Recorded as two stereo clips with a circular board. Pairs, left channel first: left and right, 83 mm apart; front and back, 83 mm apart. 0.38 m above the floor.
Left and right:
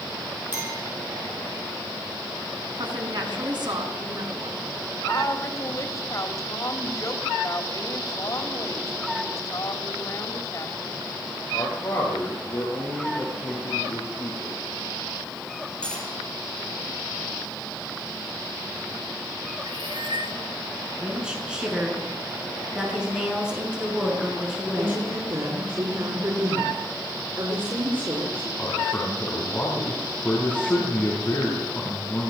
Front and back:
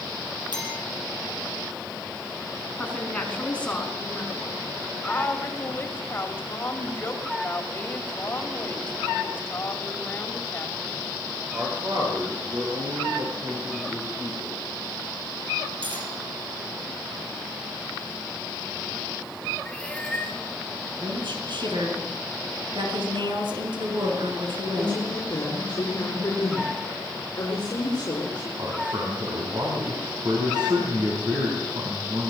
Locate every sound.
0.5 s a clink: 150° right, 7 m
2.8 s a woman speaking: 75° right, 4.5 m
5.0 s a woman speaking: 55° left, 2 m
11.5 s a man speaking: 155° left, 7 m
15.8 s cutlery clinking: 170° left, 6.5 m
19.6 s a cat meowing: 75° right, 3 m
21.0 s a woman speaking: 170° right, 5.5 m
24.7 s a woman speaking: 45° right, 5 m
28.6 s a man speaking: 160° left, 4 m